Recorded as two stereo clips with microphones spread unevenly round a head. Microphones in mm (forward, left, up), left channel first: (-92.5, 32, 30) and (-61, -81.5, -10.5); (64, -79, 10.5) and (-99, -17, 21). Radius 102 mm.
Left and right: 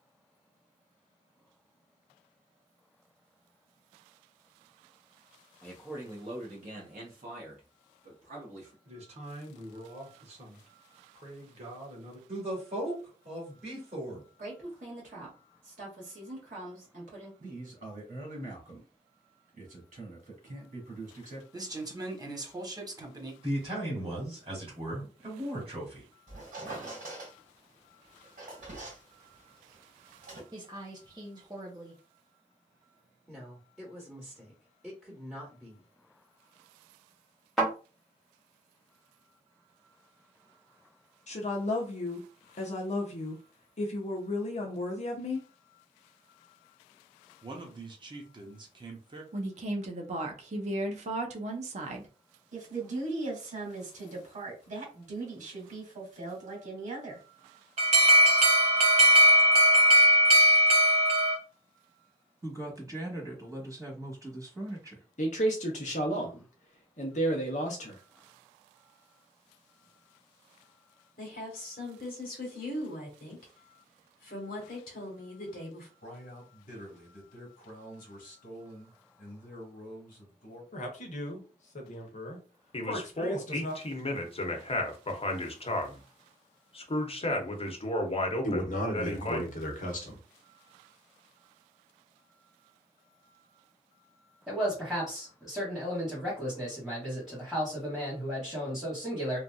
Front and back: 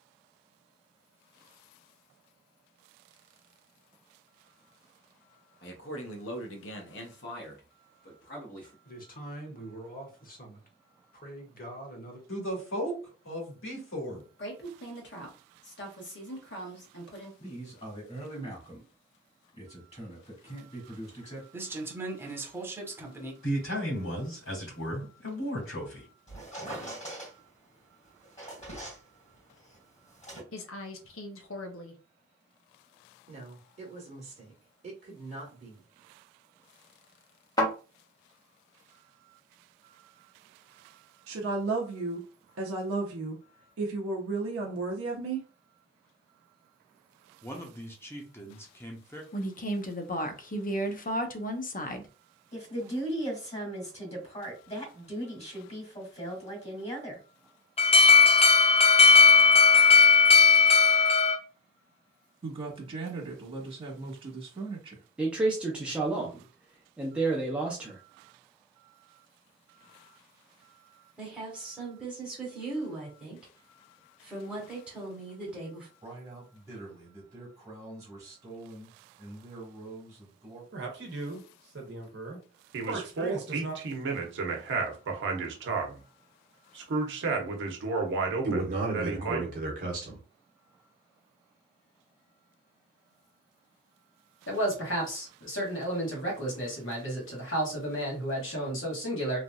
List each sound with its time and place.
5.6 s a man speaking: 25° left, 0.6 m; by 8.8 s 65° right, 1.5 m
8.8 s a man speaking: 55° right, 1.2 m
12.3 s a woman speaking: 20° right, 1.8 m
14.4 s a woman speaking: 40° right, 1.4 m
17.4 s a man speaking: 75° right, 2.0 m
21.5 s a man speaking: 125° right, 1.2 m
23.4 s a man speaking: 15° right, 1.9 m
26.3 s a squeak: 70° right, 2 m
30.5 s a woman speaking: 5° right, 0.5 m
33.3 s a woman speaking: 160° right, 1.0 m
37.6 s a thud: 45° left, 0.9 m
41.3 s a woman speaking: 130° left, 0.6 m
47.4 s a man speaking: 95° right, 0.7 m
49.3 s a woman speaking: 60° right, 0.7 m
52.5 s a woman speaking: 75° right, 2.0 m
57.8 s an alarm: 50° right, 0.6 m
62.4 s a woman speaking: 140° right, 1.1 m
65.2 s a man speaking: 75° left, 0.7 m
71.2 s a woman speaking: 75° left, 1.2 m
76.0 s a man speaking: 85° left, 1.3 m
80.7 s a man speaking: 115° left, 0.9 m
82.7 s a man speaking: 150° left, 0.8 m
88.4 s a man speaking: 120° left, 0.8 m
94.5 s a man speaking: 15° left, 1.2 m